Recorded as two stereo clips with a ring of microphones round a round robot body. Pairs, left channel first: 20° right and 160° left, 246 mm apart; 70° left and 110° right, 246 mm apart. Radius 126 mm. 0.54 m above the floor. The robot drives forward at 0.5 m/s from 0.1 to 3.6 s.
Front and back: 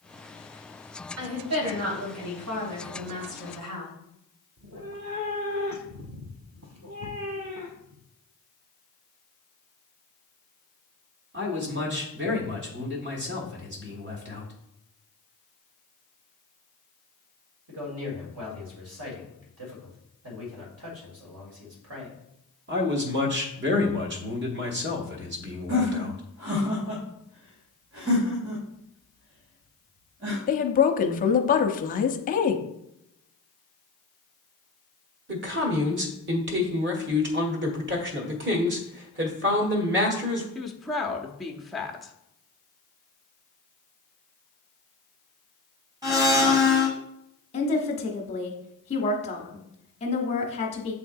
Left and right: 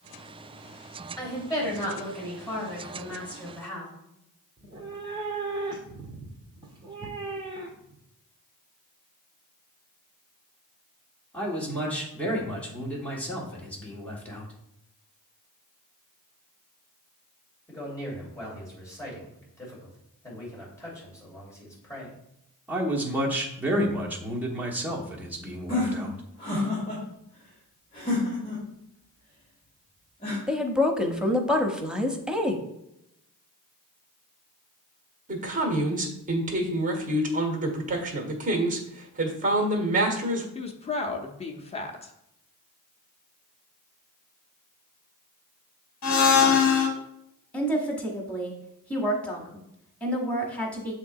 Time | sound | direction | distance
1.2 | a woman speaking | 140° left | 3 m
4.6 | a cat meowing | 175° left | 1.3 m
11.3 | a man speaking | 150° left | 1.6 m
17.7 | a man speaking | 145° left | 2.5 m
22.7 | a man speaking | 165° left | 1.2 m
25.7 | laughter | 130° left | 1.9 m
30.5 | a woman speaking | 30° right | 0.7 m
35.3 | a man speaking | 165° right | 1.4 m
40.5 | a woman speaking | 70° left | 0.8 m
46.0 | a blender | 85° left | 1.2 m
47.5 | a woman speaking | 10° right | 1.1 m